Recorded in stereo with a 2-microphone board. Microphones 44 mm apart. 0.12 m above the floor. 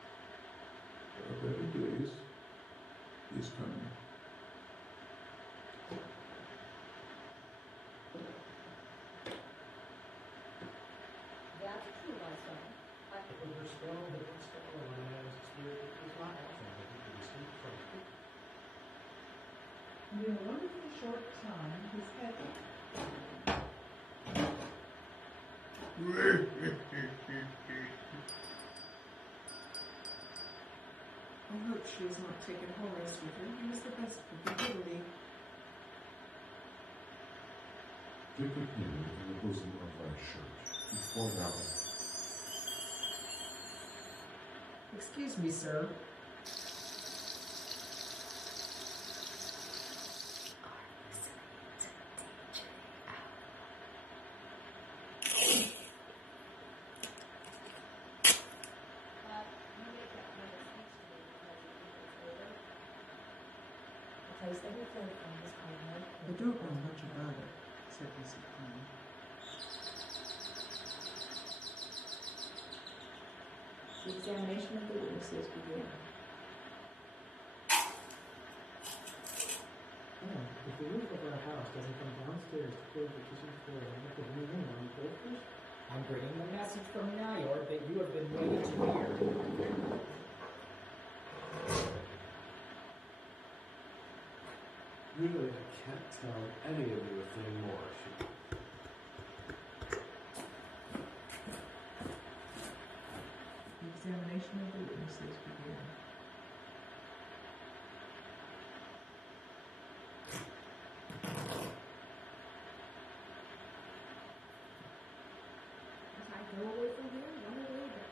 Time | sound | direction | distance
1.2 | a man speaking | 5° right (ahead or behind) | 2.5 m
5.7 | a drawer | 50° left (ahead or behind) | 2.5 m
11.5 | a woman speaking | 50° left (ahead or behind) | 4.5 m
13.3 | a man speaking | 25° right (ahead or behind) | 3.5 m
20.1 | a woman speaking | 30° left (ahead or behind) | 2 m
22.4 | a drawer | 35° left (ahead or behind) | 1.7 m
26.0 | laughter | 30° left (ahead or behind) | 1.5 m
28.3 | a bell | 30° right (ahead or behind) | 0.8 m
31.5 | a woman speaking | 40° left (ahead or behind) | 1.5 m
34.5 | a clink | 25° left (ahead or behind) | 0.8 m
38.4 | a man speaking | 70° left (ahead or behind) | 3.5 m
40.7 | a chime | 25° right (ahead or behind) | 3.5 m
44.9 | a woman speaking | 20° right (ahead or behind) | 1.6 m
46.5 | frying | 10° left (ahead or behind) | 0.6 m
50.6 | whispering | 35° right (ahead or behind) | 1.3 m
55.2 | tape being pulled | 65° left (ahead or behind) | 0.5 m
59.2 | a woman speaking | 65° left (ahead or behind) | 3.5 m
64.3 | a woman speaking | 70° left (ahead or behind) | 5.5 m
66.3 | a woman speaking | 15° left (ahead or behind) | 1.2 m
69.4 | a doorbell | 25° left (ahead or behind) | 3 m
74.0 | a woman speaking | 5° right (ahead or behind) | 3.5 m
77.7 | chewing | 35° left (ahead or behind) | 2.5 m
80.2 | a man speaking | 55° left (ahead or behind) | 3 m
85.9 | a man speaking | 45° right (ahead or behind) | 3.5 m
88.3 | boiling | 15° left (ahead or behind) | 2.0 m
90.1 | a rattle | 35° left (ahead or behind) | 3 m
95.1 | a man speaking | 55° left (ahead or behind) | 2.5 m
98.2 | dishes clattering | 20° right (ahead or behind) | 1.0 m
100.3 | footsteps | 20° left (ahead or behind) | 2 m
103.8 | a woman speaking | 20° left (ahead or behind) | 2 m
110.2 | tearing paper | 45° left (ahead or behind) | 2.5 m
116.1 | a woman speaking | 40° right (ahead or behind) | 1.7 m